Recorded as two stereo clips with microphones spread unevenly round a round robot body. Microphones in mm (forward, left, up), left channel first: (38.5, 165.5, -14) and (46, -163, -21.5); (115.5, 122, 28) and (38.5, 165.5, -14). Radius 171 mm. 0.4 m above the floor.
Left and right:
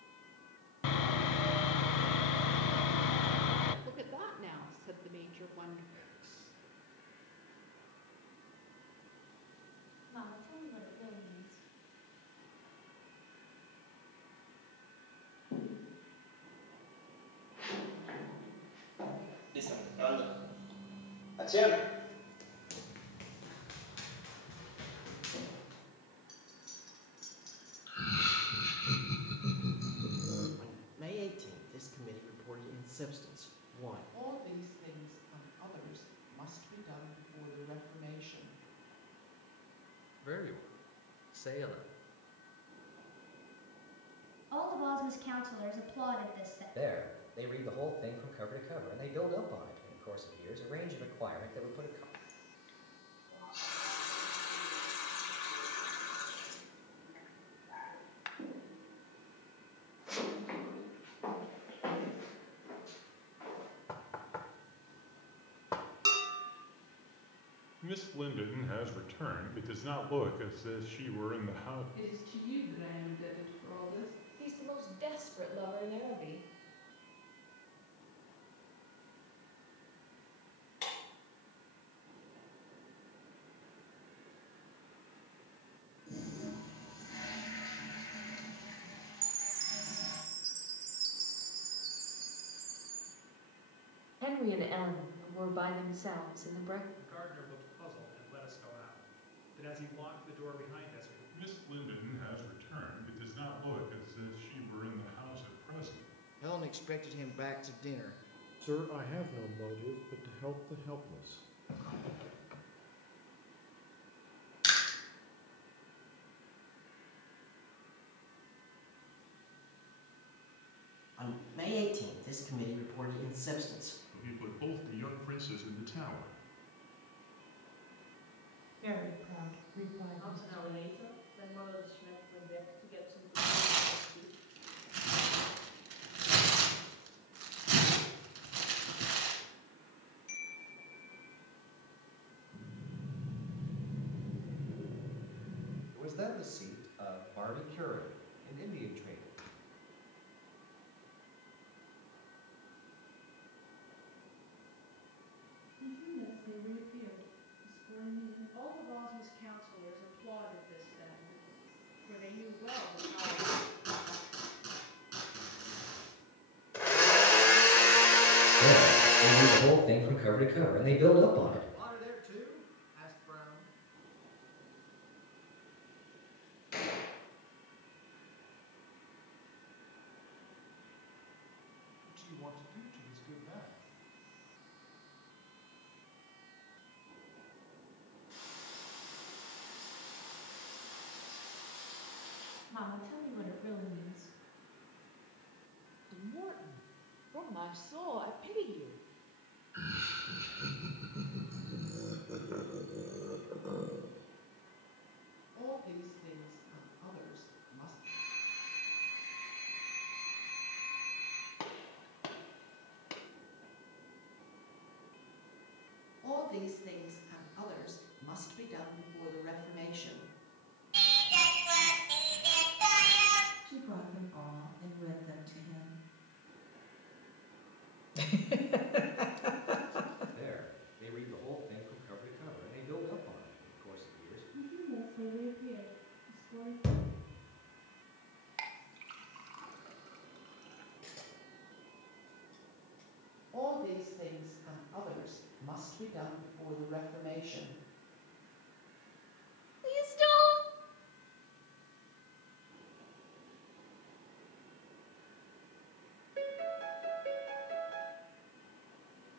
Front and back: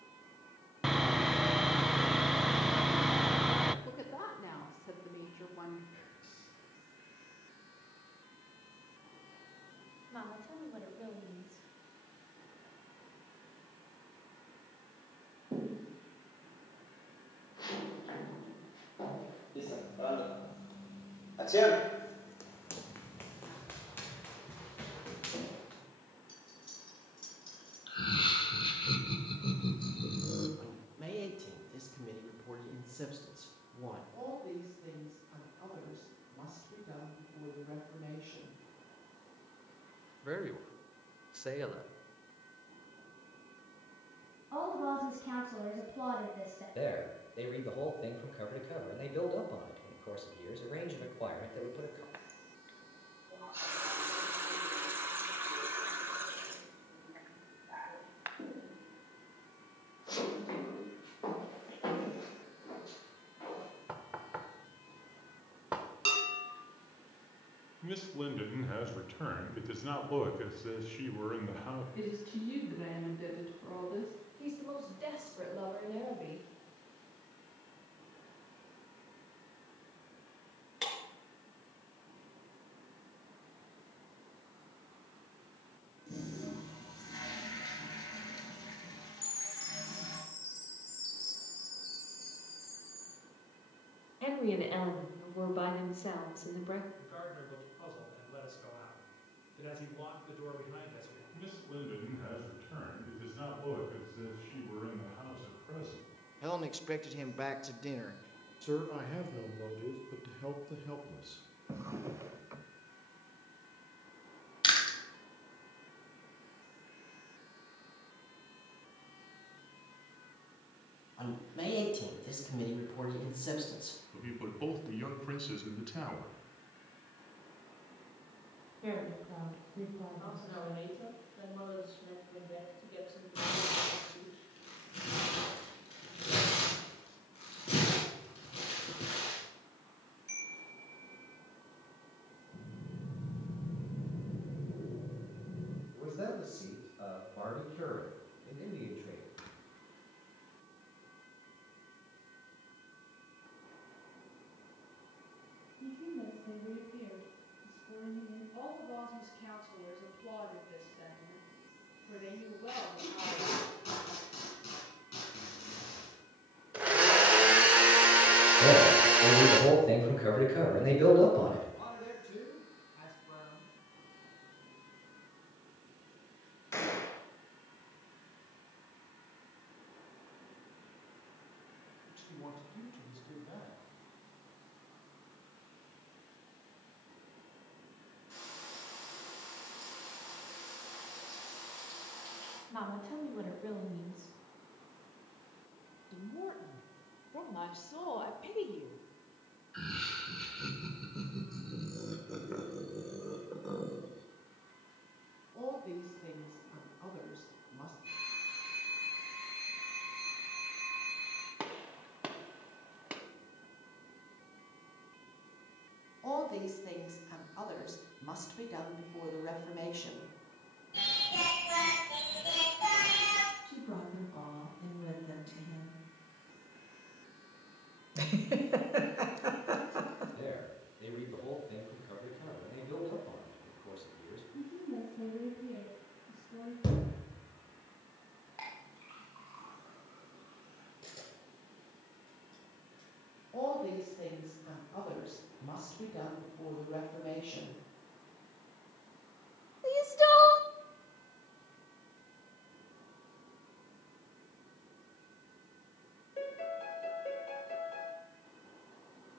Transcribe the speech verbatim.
Look at that now, said the Major wondering. Mama, tell me what it really means. Listo, grabando. ¡Acción! May eighteenth, this committee reported in substance, one. All these things and others must be done before the Reformation. Very well. Say aloud. All of Oz's counselors applauded this sentence. There, they read the whole thing from cover to cover, and they build up on it, in the course of years, arrange and acquire it that would put a... Miss Linden has returned. It does not look as if she were in the house. It is to you that I am indebted for all this. He's the most desperate lover in Araby. Henry and Anne were by themselves in the breakfast. The gardener looked puzzled and let us go out. But as he locked the door behind us, we... Miss Linden has returned. It does not look as if she were in the house at present. Helen expected him back to dinner. Sir, I have no motive but to help the helpless. On May eighteenth, this committee reported in substance. He put both the young princes in the tower. Very proud, replied half an hour later, when Mother Smith went back to get some food. It was then the seat of Barney Curran, an Indian trader. In a few minutes they reappeared, escorting him in. All of Ozma's counselors applauded this sentiment, for they knew well the power. Yeah, they read the whole thing from cover to cover, and they build up on it. Honor there too? Asked Brown. What do you want to do to his good man? Mama, tell me what it really means. De Morton, from my soul, I pity you. All these things and others must... All these things and others must be done before the Reformation. She brought them all and read them to him. There, they read the whole thing from cover to cover, and they build up on it in the course of years. In a few minutes they reappeared, escorting... All these things and others must be done before the Reformation. Please don't!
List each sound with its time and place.
0.8 s sawing: 55° left, 0.7 m
3.9 s a woman speaking: 110° right, 0.8 m
5.9 s whispering: 30° right, 1.2 m
10.1 s a woman speaking: 70° left, 3 m
15.5 s footsteps: 85° left, 0.6 m; by 19.4 s straight ahead, 5.5 m
19.6 s running footsteps: 75° right, 0.8 m; by 25.8 s 40° left, 4 m
26.3 s cutlery clinking: straight ahead, 4 m
27.9 s laughter: 10° left, 1.8 m
30.6 s a man speaking: 170° right, 0.8 m
34.1 s a woman speaking: 135° right, 1.8 m
40.2 s a man speaking: 125° left, 0.9 m
44.5 s a woman speaking: 145° right, 2 m
46.8 s a man speaking: 15° right, 2 m
52.1 s a running tap: 115° left, 1.1 m
58.4 s footsteps: 155° right, 1.3 m; by 63.7 s 10° left, 6.5 m
63.9 s knocking: 170° left, 0.8 m
66.0 s dishes clattering: 10° right, 2.5 m
67.8 s a man speaking: 175° right, 1.0 m
72.0 s a woman speaking: 45° left, 3 m
74.4 s a woman speaking: 150° right, 1.9 m
80.8 s breaking glass: 65° left, 4 m
86.1 s a toilet flushing: 10° left, 1.9 m
89.2 s a chime: 80° right, 1.2 m
94.2 s a woman speaking: 15° right, 1.8 m
97.0 s a man speaking: straight ahead, 4.5 m
101.3 s a man speaking: 135° right, 1.9 m
106.4 s a man speaking: 115° left, 0.8 m
108.6 s a man speaking: 165° right, 0.9 m
111.7 s a drawer: 100° left, 0.7 m
114.6 s chewing: 15° left, 2.0 m
121.2 s a man speaking: 10° left, 3.5 m
124.1 s a man speaking: 60° left, 3 m
128.8 s a woman speaking: 145° right, 1.8 m
130.2 s a woman speaking: 5° left, 5 m
133.3 s tearing paper: 65° right, 1.4 m
140.3 s a chime: 90° left, 2.5 m
142.5 s breathing: straight ahead, 1.0 m
145.9 s a man speaking: 90° right, 2 m
149.4 s snoring: 10° left, 2 m
155.8 s a woman speaking: 45° right, 2.5 m
158.5 s a woman speaking: 25° right, 6.5 m
162.7 s tape being pulled: 40° right, 3.5 m
166.7 s a blender: 175° left, 0.8 m
168.6 s a man speaking: 20° left, 6.5 m
171.7 s a man speaking: 45° right, 3.5 m
176.7 s a gunshot: 25° left, 1.1 m
182.0 s a man speaking: straight ahead, 3.5 m
188.3 s frying: 35° left, 4.5 m
192.7 s a woman speaking: 55° left, 4 m
196.1 s a woman speaking: 20° right, 1.1 m
199.7 s laughter: 160° right, 1.1 m
205.5 s a woman speaking: 50° left, 4.5 m
208.0 s a phone ringing: 20° right, 6 m
211.6 s a gunshot: 80° left, 1.6 m
216.2 s a woman speaking: 35° left, 3 m
220.9 s singing: 110° right, 1.3 m
223.7 s a woman speaking: 15° right, 5 m
228.2 s a giggle: 165° left, 0.8 m
230.3 s a man speaking: 5° right, 3 m
234.5 s a woman speaking: 50° right, 3 m
236.8 s a thud: 5° left, 2.5 m
238.6 s a clink: 115° right, 1.1 m
241.0 s a camera shutter: 5° left, 5 m
243.5 s a woman speaking: 10° right, 2.5 m
249.8 s crying: 40° left, 0.9 m
256.4 s a piano: 40° right, 0.9 m